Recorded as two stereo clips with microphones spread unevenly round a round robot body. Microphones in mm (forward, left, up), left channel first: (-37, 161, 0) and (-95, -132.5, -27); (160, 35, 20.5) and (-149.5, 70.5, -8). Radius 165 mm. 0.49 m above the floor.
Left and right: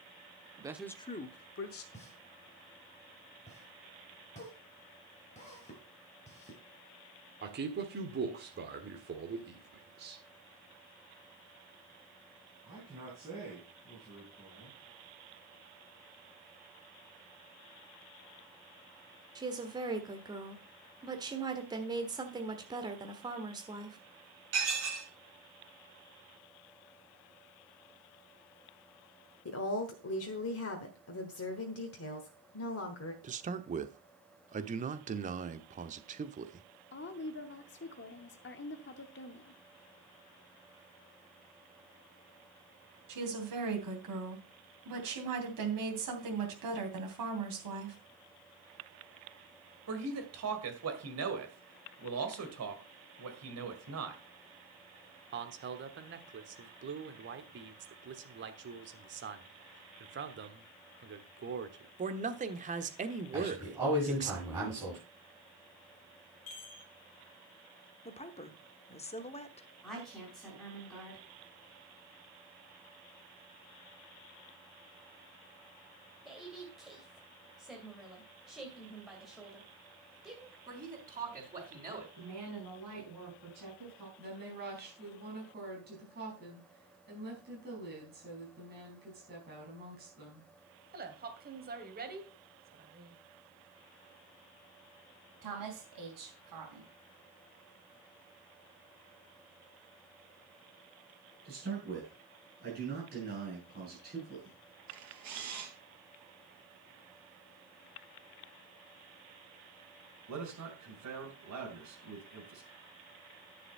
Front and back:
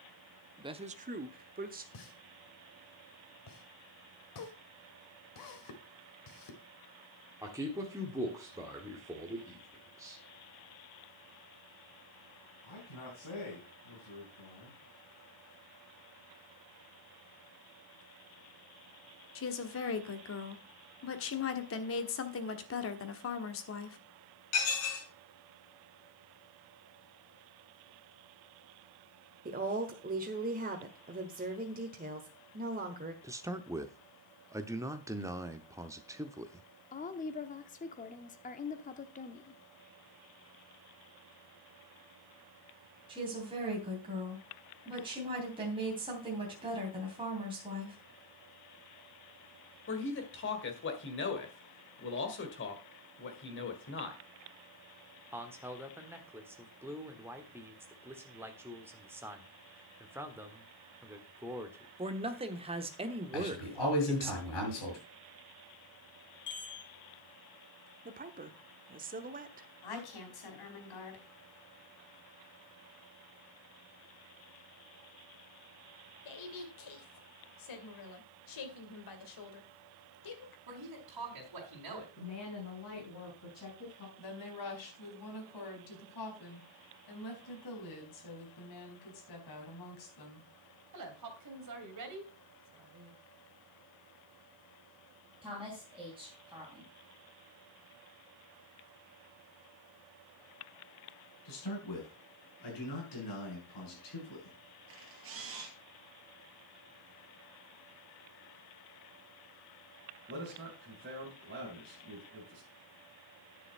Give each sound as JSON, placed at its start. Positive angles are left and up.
{"t": 0.6, "sound": "a man speaking", "azimuth_deg": -140, "distance_m": 0.7}
{"t": 1.9, "sound": "a pop", "azimuth_deg": 5, "distance_m": 1.9}
{"t": 7.4, "sound": "a man speaking", "azimuth_deg": -120, "distance_m": 1.6}
{"t": 12.6, "sound": "a man speaking", "azimuth_deg": -20, "distance_m": 4.5}
{"t": 19.4, "sound": "a woman speaking", "azimuth_deg": -35, "distance_m": 1.4}
{"t": 24.5, "sound": "dishes clattering", "azimuth_deg": -55, "distance_m": 4.0}
{"t": 29.4, "sound": "a woman speaking", "azimuth_deg": 115, "distance_m": 1.4}
{"t": 33.2, "sound": "a man speaking", "azimuth_deg": -125, "distance_m": 0.7}
{"t": 36.9, "sound": "a woman speaking", "azimuth_deg": 50, "distance_m": 0.9}
{"t": 43.1, "sound": "a woman speaking", "azimuth_deg": -110, "distance_m": 3.0}
{"t": 49.9, "sound": "a man speaking", "azimuth_deg": -65, "distance_m": 2.0}
{"t": 55.3, "sound": "a man speaking", "azimuth_deg": -115, "distance_m": 1.2}
{"t": 62.0, "sound": "a man speaking", "azimuth_deg": -135, "distance_m": 1.0}
{"t": 63.3, "sound": "a man speaking", "azimuth_deg": -25, "distance_m": 7.5}
{"t": 66.5, "sound": "a chime", "azimuth_deg": 50, "distance_m": 1.9}
{"t": 68.0, "sound": "a woman speaking", "azimuth_deg": 140, "distance_m": 1.0}
{"t": 69.8, "sound": "a woman speaking", "azimuth_deg": -10, "distance_m": 4.5}
{"t": 76.2, "sound": "a woman speaking", "azimuth_deg": -15, "distance_m": 2.5}
{"t": 80.7, "sound": "a man speaking", "azimuth_deg": -160, "distance_m": 4.0}
{"t": 82.2, "sound": "a woman speaking", "azimuth_deg": -60, "distance_m": 5.0}
{"t": 84.2, "sound": "a woman speaking", "azimuth_deg": -40, "distance_m": 4.5}
{"t": 90.9, "sound": "a woman speaking", "azimuth_deg": -155, "distance_m": 2.5}
{"t": 95.4, "sound": "a woman speaking", "azimuth_deg": -105, "distance_m": 3.5}
{"t": 101.5, "sound": "a man speaking", "azimuth_deg": -40, "distance_m": 6.5}
{"t": 104.9, "sound": "a camera shutter", "azimuth_deg": -130, "distance_m": 3.0}
{"t": 110.3, "sound": "a man speaking", "azimuth_deg": -125, "distance_m": 3.0}